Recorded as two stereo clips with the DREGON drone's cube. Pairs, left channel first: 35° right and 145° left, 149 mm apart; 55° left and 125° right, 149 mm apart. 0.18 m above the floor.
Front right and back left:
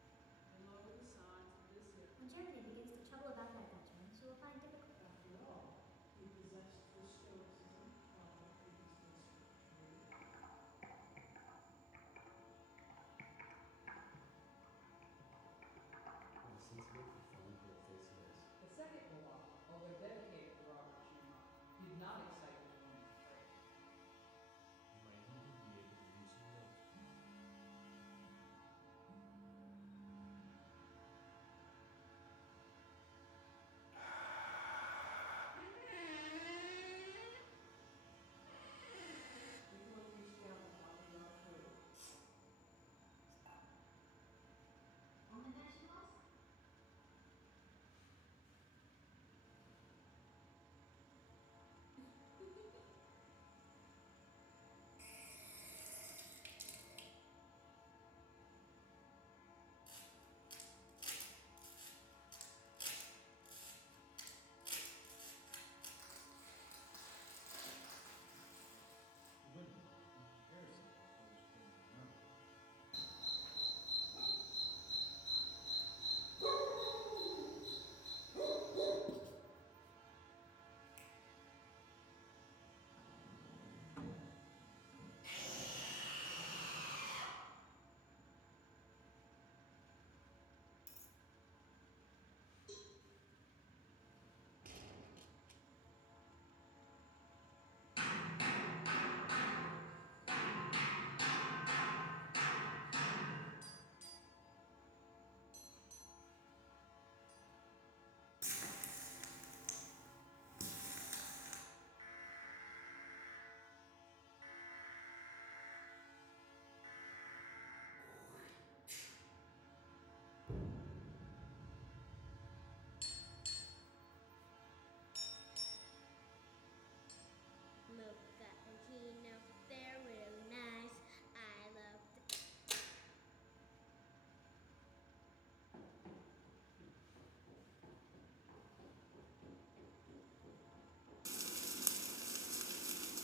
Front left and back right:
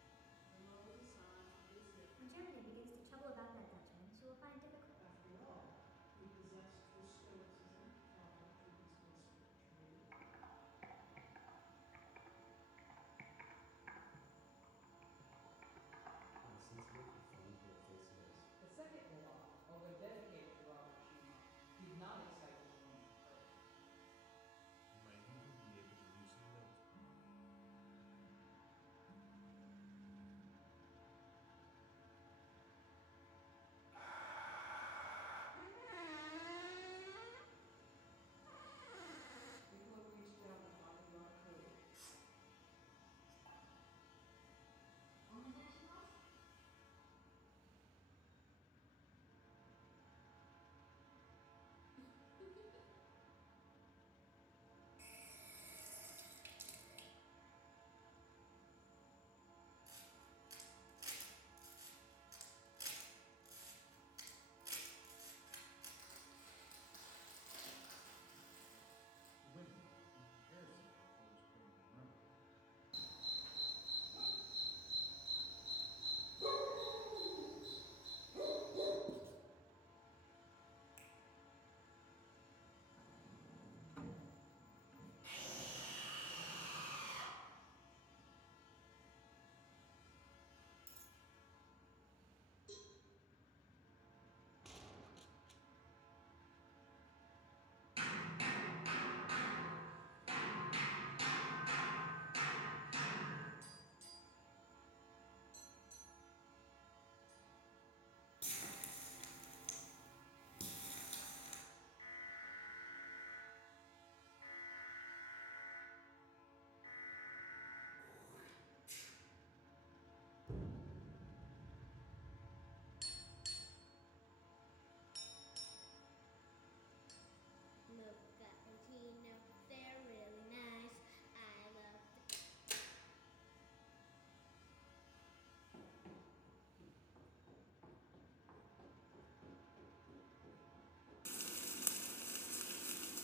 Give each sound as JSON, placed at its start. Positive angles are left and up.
{"t": 0.5, "sound": "a woman speaking", "azimuth_deg": 5, "distance_m": 1.5}
{"t": 2.2, "sound": "a woman speaking", "azimuth_deg": -175, "distance_m": 1.2}
{"t": 5.0, "sound": "a woman speaking", "azimuth_deg": -85, "distance_m": 3.0}
{"t": 10.1, "sound": "typing on a keyboard", "azimuth_deg": -40, "distance_m": 1.0}
{"t": 16.4, "sound": "a man speaking", "azimuth_deg": -100, "distance_m": 2.5}
{"t": 18.6, "sound": "a woman speaking", "azimuth_deg": -50, "distance_m": 4.5}
{"t": 24.9, "sound": "a man speaking", "azimuth_deg": 145, "distance_m": 1.2}
{"t": 26.9, "sound": "a phone buzzing", "azimuth_deg": 90, "distance_m": 1.6}
{"t": 33.9, "sound": "breathing", "azimuth_deg": -20, "distance_m": 3.5}
{"t": 35.5, "sound": "a squeak", "azimuth_deg": -15, "distance_m": 0.8}
{"t": 39.7, "sound": "a woman speaking", "azimuth_deg": 0, "distance_m": 4.0}
{"t": 41.9, "sound": "a whoosh", "azimuth_deg": -35, "distance_m": 1.2}
{"t": 43.5, "sound": "dishes clattering", "azimuth_deg": 100, "distance_m": 1.9}
{"t": 45.3, "sound": "a woman speaking", "azimuth_deg": 5, "distance_m": 3.5}
{"t": 52.0, "sound": "a giggle", "azimuth_deg": 40, "distance_m": 1.8}
{"t": 55.0, "sound": "a running tap", "azimuth_deg": -170, "distance_m": 0.8}
{"t": 59.9, "sound": "a camera shutter", "azimuth_deg": -70, "distance_m": 1.8}
{"t": 66.0, "sound": "crushing", "azimuth_deg": 35, "distance_m": 2.5}
{"t": 69.4, "sound": "a man speaking", "azimuth_deg": -60, "distance_m": 2.0}
{"t": 72.9, "sound": "a dog barking", "azimuth_deg": -75, "distance_m": 3.0}
{"t": 79.1, "sound": "writing", "azimuth_deg": -50, "distance_m": 0.8}
{"t": 81.0, "sound": "a finger snap", "azimuth_deg": 0, "distance_m": 1.6}
{"t": 83.0, "sound": "a sliding door", "azimuth_deg": 0, "distance_m": 0.7}
{"t": 85.2, "sound": "a scream", "azimuth_deg": -25, "distance_m": 4.0}
{"t": 90.9, "sound": "a dropped coin", "azimuth_deg": -75, "distance_m": 1.0}
{"t": 92.7, "sound": "a cowbell", "azimuth_deg": 30, "distance_m": 4.0}
{"t": 94.6, "sound": "a gunshot", "azimuth_deg": 150, "distance_m": 0.6}
{"t": 98.0, "sound": "hammering", "azimuth_deg": -80, "distance_m": 1.6}
{"t": 103.6, "sound": "tapping", "azimuth_deg": -50, "distance_m": 4.0}
{"t": 108.4, "sound": "frying", "azimuth_deg": 80, "distance_m": 1.5}
{"t": 112.0, "sound": "an alarm", "azimuth_deg": 95, "distance_m": 2.5}
{"t": 118.0, "sound": "throat clearing", "azimuth_deg": 70, "distance_m": 3.0}
{"t": 120.5, "sound": "an explosion", "azimuth_deg": -155, "distance_m": 1.2}
{"t": 123.0, "sound": "tapping", "azimuth_deg": -35, "distance_m": 2.0}
{"t": 127.9, "sound": "singing", "azimuth_deg": 50, "distance_m": 0.6}
{"t": 132.3, "sound": "a camera shutter", "azimuth_deg": 55, "distance_m": 0.9}
{"t": 135.7, "sound": "running footsteps", "azimuth_deg": 35, "distance_m": 2.5}
{"t": 141.2, "sound": "frying", "azimuth_deg": 110, "distance_m": 0.5}